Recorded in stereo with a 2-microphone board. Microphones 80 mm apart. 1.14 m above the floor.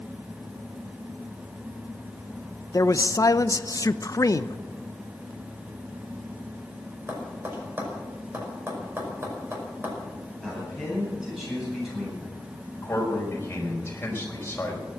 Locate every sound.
2.7 s a man speaking: 45° left (ahead or behind), 0.7 m
7.1 s tapping: 30° right (ahead or behind), 5.5 m
10.4 s a man speaking: 5° right (ahead or behind), 9.5 m
12.7 s a man speaking: 25° left (ahead or behind), 4.5 m